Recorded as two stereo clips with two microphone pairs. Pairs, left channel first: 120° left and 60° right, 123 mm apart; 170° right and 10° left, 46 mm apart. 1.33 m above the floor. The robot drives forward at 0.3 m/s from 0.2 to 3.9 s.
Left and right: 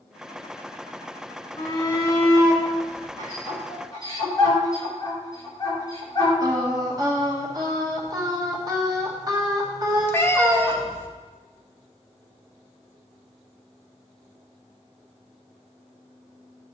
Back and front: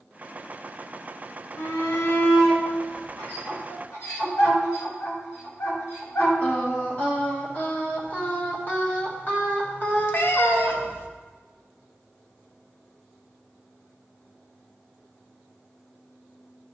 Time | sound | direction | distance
1.6 | a shout | straight behind | 3 m
6.4 | singing | 120° right | 1.4 m
9.9 | a cat meowing | 175° right | 0.8 m